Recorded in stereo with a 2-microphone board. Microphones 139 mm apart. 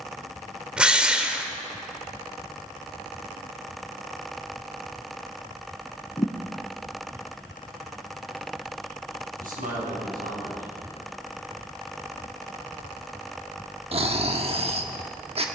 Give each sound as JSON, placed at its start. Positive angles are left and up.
{"t": 0.8, "sound": "a drill", "side_deg": -5, "distance_m": 1.1}
{"t": 6.2, "sound": "a thud", "side_deg": 45, "distance_m": 0.9}
{"t": 9.4, "sound": "a man speaking", "side_deg": -80, "distance_m": 4.5}
{"t": 13.9, "sound": "snoring", "side_deg": -45, "distance_m": 1.0}